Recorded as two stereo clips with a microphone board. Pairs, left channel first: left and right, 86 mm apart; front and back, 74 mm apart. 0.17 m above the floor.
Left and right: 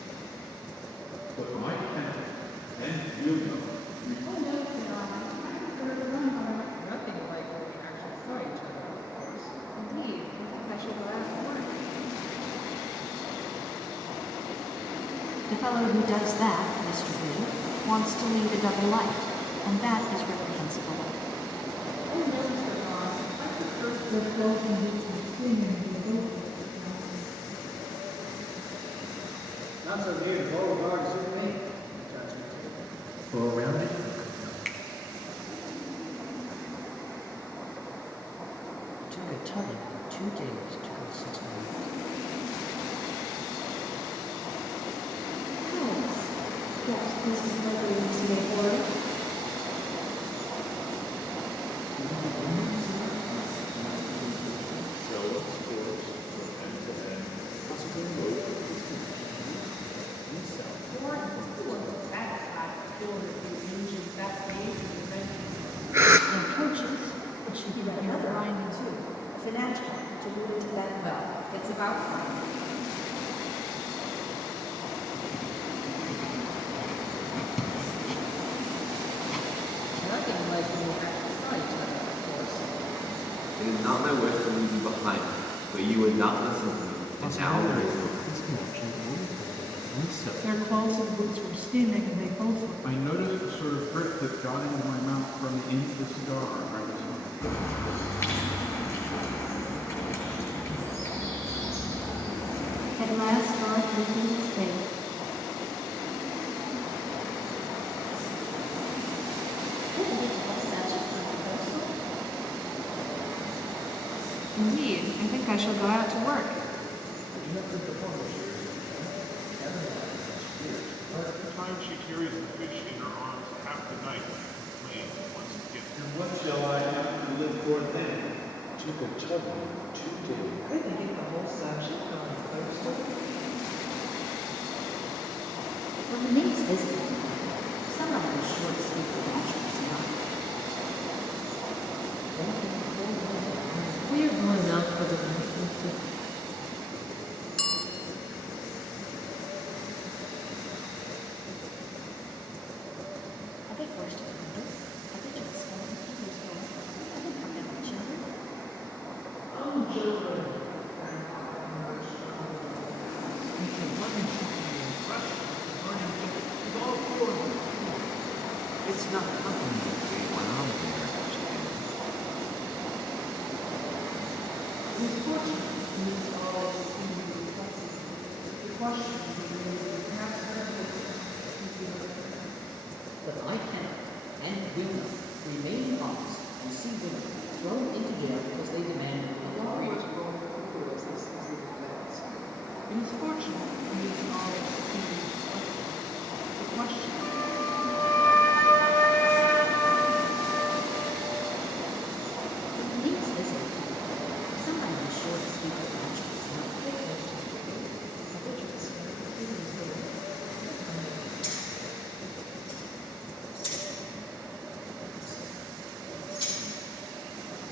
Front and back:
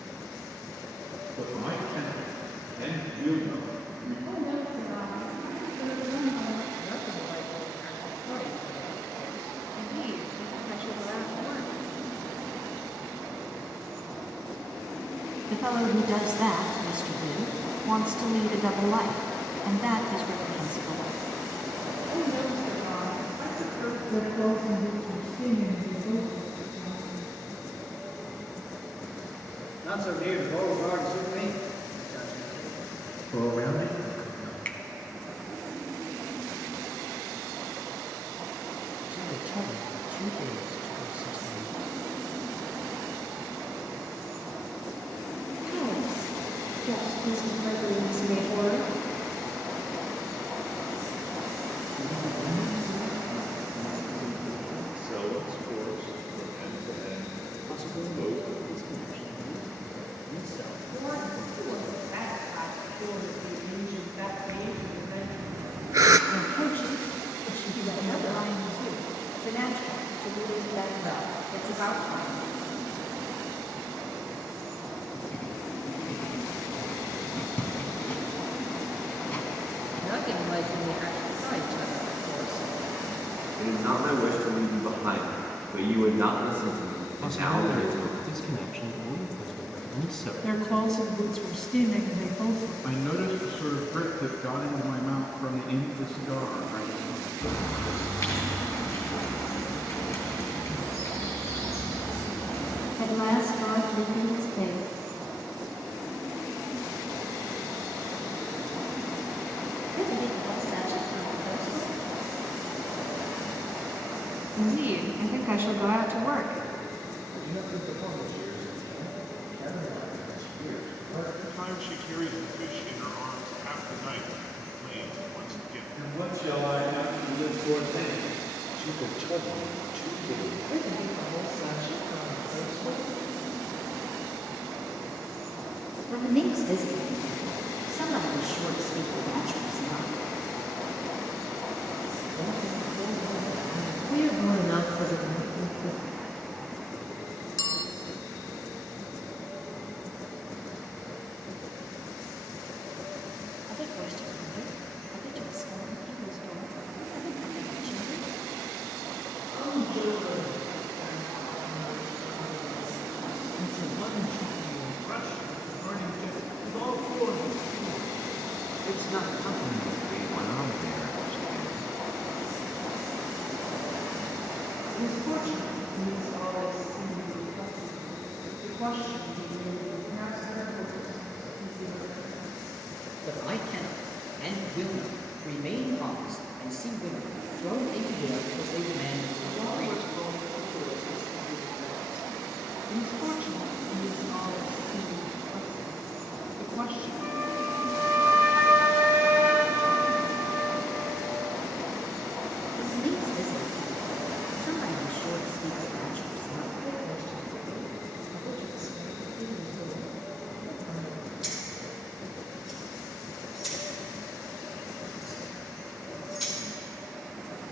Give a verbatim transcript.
The fellow who does that, Mister Boo, wants to lead a double life, and that is reprehensible. Oh no, Mister Bond, I prefer the both in which you sing and you vote, Mister Johnson. Not so near to Beauregard as me, Judge. Go around it? To the Tully, two days to go six miles. Yes, Mister Gregory is made for you. Will you begin with, sir? Uh, Shell sports from end to end, possible mode of distribution rules, east out. Lord, I wasn't satisfied with showing a few engines backstage in the nineteen twenties. And coaches, it should be like another I M too. Sinatra, to really to that well. It's about time. Nothing like when we actually saw each other, of course. It is not my wish to leave you behind, but you would not listen to me, and now there is no disconnection or because we have any subject. Their calls and boots were steaming, and they both looked. I noticed a sort of drip that got into my mouth from the end of the cigar I was smoking. At last, Garth lifted his face. Couldn't make a whole section from rehearsal? Indeed, I think I shall go out to work. I do not think the publisher is objecting. Caroline has years of work. The time she carries the fish in her arms half the night when it complains and wants to get there. And what shall I have to live for then? Took a tuggy for two days. Couldn't make a whole section from rehearsal? When the names visited together, somebody was sure to speak her bachelor's now. Getting colder again. We are going out for the night and quickly. Have they forced his window? Have they turned skeleton key to his door? Have they come down the chimney? Come, children, Grandfather Amber's circle of old past. Enter one chippy and brush with the burning jet with all four of its wheels. It's not complimentary when I'm there, Chicken. It is fortunate he has always seemed flexible. The question being merely perhaps better focused on his easier appearance. But I cannot, and will not, remain in office and see women thrown into jail because they demanded a degree. Law was both rigorous as easily fast. It is fortunate he has always seemed flexible. But the question... When the names visited together, somebody was sure to speak her bachelor's now. Have they forced his window? Have they turned skeleton key to his door? Have they come down?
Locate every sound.
1.4 s a man speaking: 120° left, 4 m; by 4.2 s 150° left, 4.5 m
4.2 s a woman speaking: straight behind, 3.5 m
6.8 s a woman speaking: 50° left, 2.5 m
9.8 s a woman speaking: 115° left, 1.6 m
15.5 s a woman speaking: 140° left, 1.1 m
22.1 s a woman speaking: 145° right, 5.5 m
24.1 s a woman speaking: 70° right, 3.5 m
29.8 s a man speaking: 85° right, 3.5 m
33.3 s a man speaking: 40° right, 1.7 m
34.6 s a finger snap: 5° left, 0.8 m
39.0 s a man speaking: 150° left, 1.0 m
45.7 s a woman speaking: 110° left, 3.5 m
51.9 s a man speaking: 140° right, 3 m
55.0 s a man speaking: 110° left, 2.5 m
57.7 s a man speaking: 70° left, 3.5 m
60.9 s a woman speaking: 140° left, 3.5 m
64.5 s breathing: 145° right, 0.5 m
66.3 s a man speaking: 30° right, 1.3 m
67.8 s a woman speaking: 60° left, 3 m
71.0 s a woman speaking: 135° left, 2.5 m
75.2 s writing: 5° right, 1.1 m
80.0 s a woman speaking: 105° left, 1.8 m
83.6 s a man speaking: 155° right, 2.0 m
87.2 s a man speaking: 80° left, 1.3 m
90.4 s a woman speaking: 70° right, 1.1 m
92.8 s a man speaking: 75° left, 1.6 m
97.4 s a bird: 40° left, 3 m
103.0 s a woman speaking: 35° right, 1.7 m
109.9 s a woman speaking: 130° right, 3.5 m
114.6 s a woman speaking: 170° right, 1.1 m
117.3 s a man speaking: 160° right, 3 m
121.4 s a man speaking: 120° right, 1.5 m
126.0 s a man speaking: 140° right, 4.5 m
128.7 s a man speaking: 105° left, 4 m
130.6 s a woman speaking: 150° right, 4.5 m
136.1 s a woman speaking: 100° left, 3 m
142.3 s a man speaking: 160° right, 3.5 m
144.0 s a woman speaking: 20° left, 1.5 m
147.6 s a bell: 10° left, 0.6 m
153.7 s a woman speaking: 115° left, 1.0 m
159.5 s a woman speaking: 150° left, 5 m
163.6 s a man speaking: 45° left, 1.4 m
168.8 s a man speaking: 25° left, 1.0 m
174.9 s a woman speaking: 120° right, 4.5 m
180.0 s a woman speaking: 175° left, 2.5 m
183.3 s a man speaking: 80° right, 2.5 m
189.4 s a woman speaking: 110° right, 2.5 m
192.9 s a woman speaking: 145° right, 1.1 m
197.2 s a flute: 140° left, 0.8 m
202.8 s a woman speaking: 65° left, 2 m
206.7 s a woman speaking: 170° right, 3.5 m
211.4 s keys jangling: 95° left, 3.5 m